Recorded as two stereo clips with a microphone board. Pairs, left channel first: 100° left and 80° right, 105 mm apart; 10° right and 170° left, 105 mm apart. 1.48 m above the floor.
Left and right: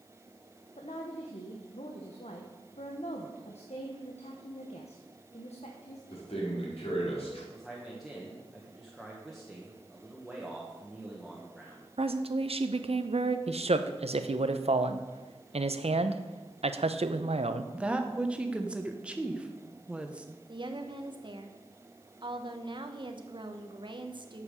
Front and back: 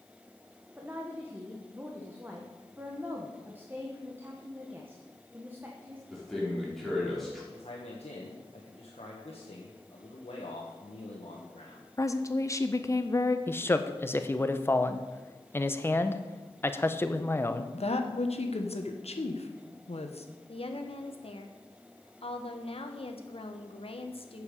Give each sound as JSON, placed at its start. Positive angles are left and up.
{"t": 0.8, "sound": "a woman speaking", "azimuth_deg": 100, "distance_m": 1.2}
{"t": 6.1, "sound": "a man speaking", "azimuth_deg": 80, "distance_m": 4.0}
{"t": 7.5, "sound": "a man speaking", "azimuth_deg": 10, "distance_m": 1.5}
{"t": 12.0, "sound": "a woman speaking", "azimuth_deg": -70, "distance_m": 0.6}
{"t": 13.5, "sound": "a man speaking", "azimuth_deg": -80, "distance_m": 0.7}
{"t": 17.7, "sound": "a woman speaking", "azimuth_deg": 0, "distance_m": 1.1}
{"t": 20.5, "sound": "a woman speaking", "azimuth_deg": -35, "distance_m": 1.1}